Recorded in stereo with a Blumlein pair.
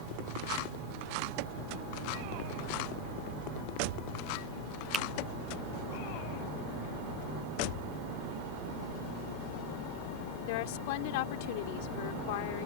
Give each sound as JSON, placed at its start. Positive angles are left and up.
{"t": 4.9, "sound": "a finger snap", "azimuth_deg": -20}
{"t": 10.5, "sound": "a woman speaking", "azimuth_deg": 50}